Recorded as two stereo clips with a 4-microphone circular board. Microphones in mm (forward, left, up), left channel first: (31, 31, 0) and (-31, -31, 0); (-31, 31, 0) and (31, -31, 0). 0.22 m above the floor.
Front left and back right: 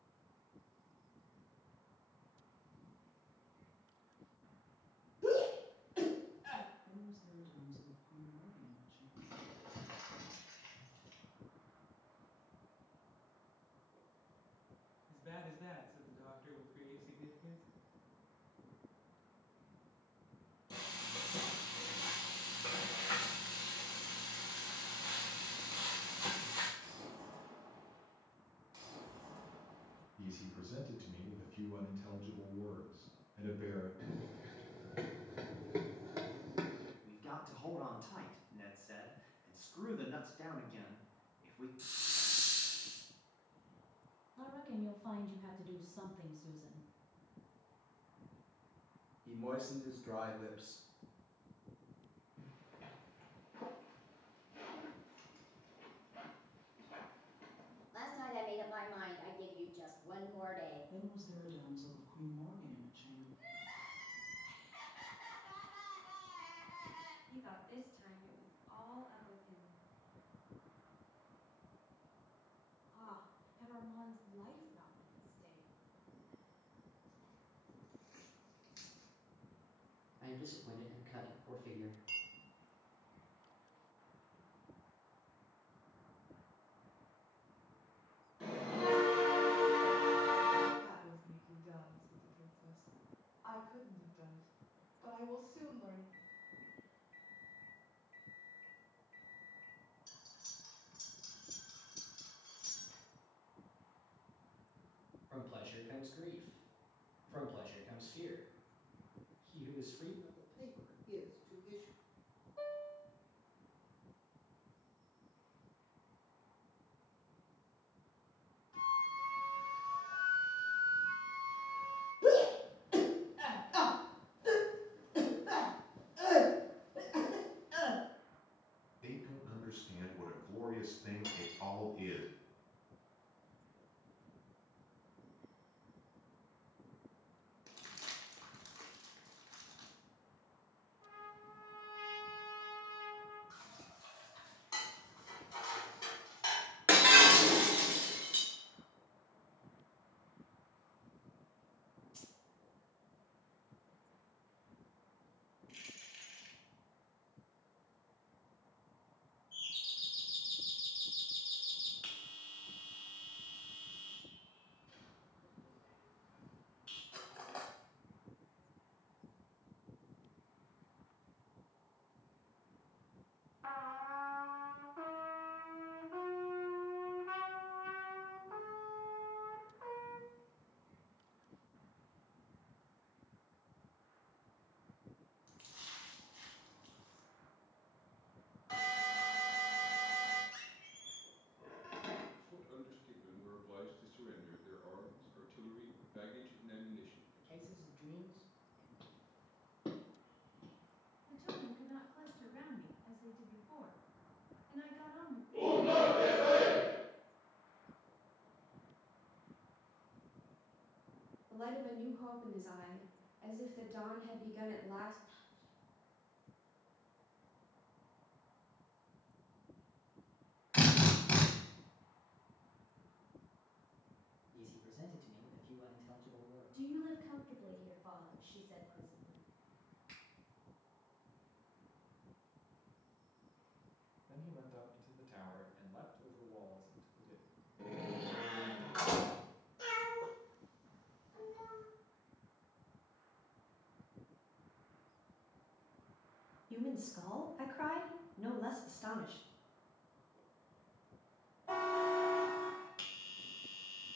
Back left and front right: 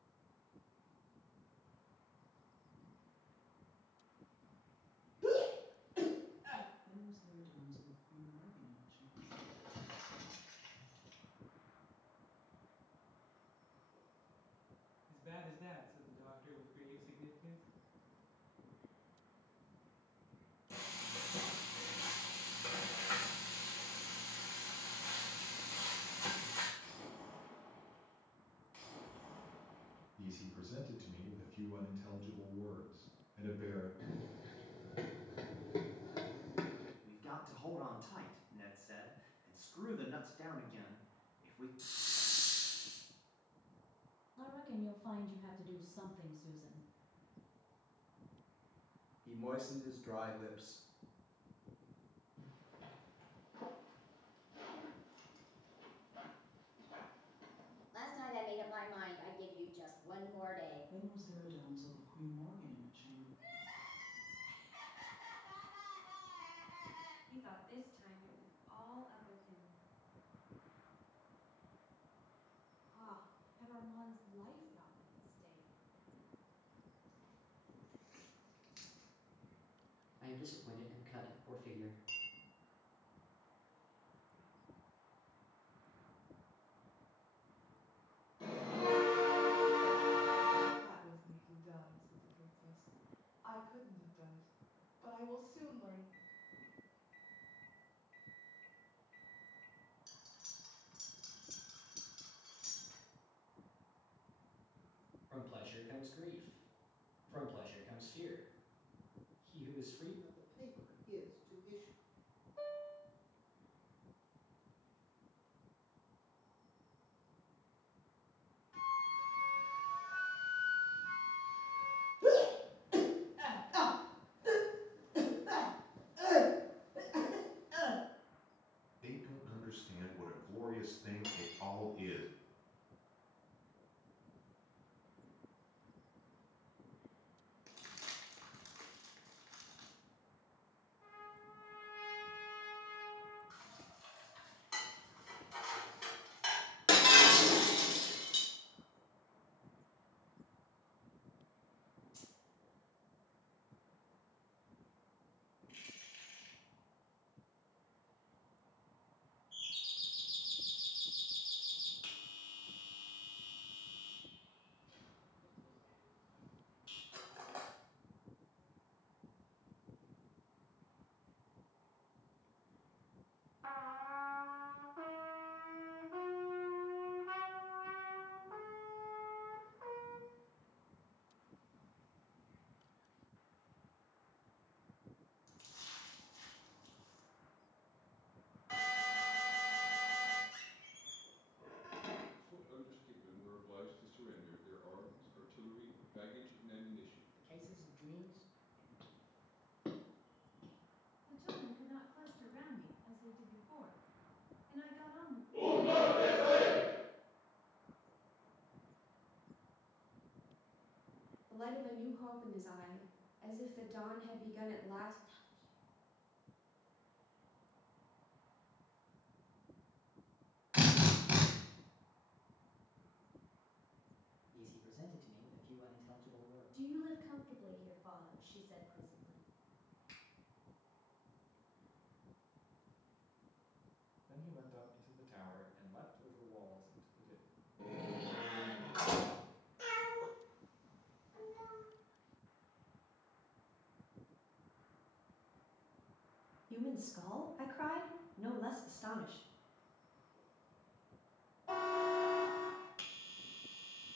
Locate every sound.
5.2 s a shout: 120° right, 1.2 m; by 6.6 s 45° right, 1.1 m
6.8 s a woman speaking: 95° left, 2 m
9.2 s crumpling: 90° right, 1.4 m
15.1 s a man speaking: straight ahead, 1.4 m
20.7 s frying: 80° left, 0.9 m
26.8 s an explosion: 155° right, 0.6 m
30.2 s a man speaking: 105° right, 1.6 m
34.0 s running footsteps: 140° left, 1.7 m; by 36.9 s 145° right, 0.5 m
37.0 s a man speaking: 95° left, 1.2 m
41.8 s a hiss: 165° left, 0.8 m
44.4 s a woman speaking: 140° left, 1.7 m
49.2 s a man speaking: 110° right, 0.9 m
52.4 s a zipper: 115° left, 1.2 m
57.9 s a woman speaking: 105° left, 2 m
60.9 s a woman speaking: 60° left, 1.2 m
63.4 s crying: 25° right, 1.0 m
67.3 s a woman speaking: 80° left, 1.9 m
72.9 s a woman speaking: 95° left, 1.7 m
77.1 s tearing paper: 45° left, 1.5 m
80.2 s a man speaking: 110° right, 1.6 m
82.1 s a clink: 160° left, 1.2 m
88.4 s a bell: 140° left, 1.5 m
90.8 s a woman speaking: 85° left, 1.9 m
96.1 s a microwave: 130° right, 0.8 m
100.1 s cutlery clinking: 40° left, 1.2 m
105.3 s a man speaking: 90° right, 1.3 m
110.2 s a man speaking: 105° left, 1.8 m
112.6 s a piano: 85° left, 1.8 m
118.7 s a flute: 65° left, 0.9 m
122.2 s a shout: 15° right, 1.1 m
129.0 s a man speaking: 90° right, 1.3 m
131.2 s cutlery clinking: 45° left, 1.1 m
137.7 s crumpling: 95° right, 0.7 m
141.0 s a trumpet: 160° right, 0.9 m
143.5 s dishes clattering: 55° left, 1.1 m
146.9 s breaking glass: 155° left, 0.7 m
152.1 s keys jangling: 125° left, 1.4 m
155.7 s keys jangling: 150° left, 0.8 m
159.5 s a doorbell: 55° left, 1.6 m
162.0 s a bell: 120° left, 0.8 m
167.1 s cutlery clinking: 10° right, 0.6 m
173.6 s a trumpet: 85° right, 0.6 m
185.5 s a splash: 165° left, 0.7 m
188.7 s an alarm: 80° left, 1.3 m
190.5 s a squeak: 105° left, 0.9 m
192.3 s a man speaking: 135° left, 1.7 m
197.3 s a man speaking: 160° right, 1.0 m
199.0 s footsteps: 25° left, 1.0 m; by 202.3 s 110° left, 2 m
201.3 s a woman speaking: 15° right, 1.6 m
205.5 s a shout: 145° left, 1.7 m
211.5 s a woman speaking: 125° right, 1.3 m
215.3 s whispering: 45° left, 1.0 m
220.7 s a drill: straight ahead, 0.5 m
224.5 s a man speaking: 80° left, 1.8 m
226.7 s a woman speaking: 80° right, 1.5 m
230.1 s a finger snap: 110° left, 1.4 m
234.3 s a man speaking: 85° right, 0.9 m
237.8 s a door slam: 125° left, 1.7 m
239.8 s a cat meowing: 75° left, 1.4 m
246.7 s a woman speaking: 105° left, 1.1 m
251.7 s a buzzer: 100° left, 1.9 m
253.0 s a bell: 80° left, 0.5 m